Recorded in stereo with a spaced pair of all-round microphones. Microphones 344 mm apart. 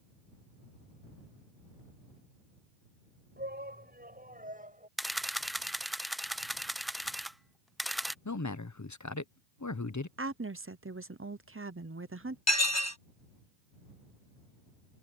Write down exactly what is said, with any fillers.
No matter who's got it or who did it. Abner said there was an old cabin where the hunt...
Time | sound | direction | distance
3.4 | a shout | 30° right (ahead or behind) | ?
5.0 | a camera shutter | centre (ahead or behind) | ?
8.2 | a man speaking | 60° left (ahead or behind) | ?
10.2 | a woman speaking | 40° right (ahead or behind) | ?
12.5 | dishes clattering | 50° left (ahead or behind) | ?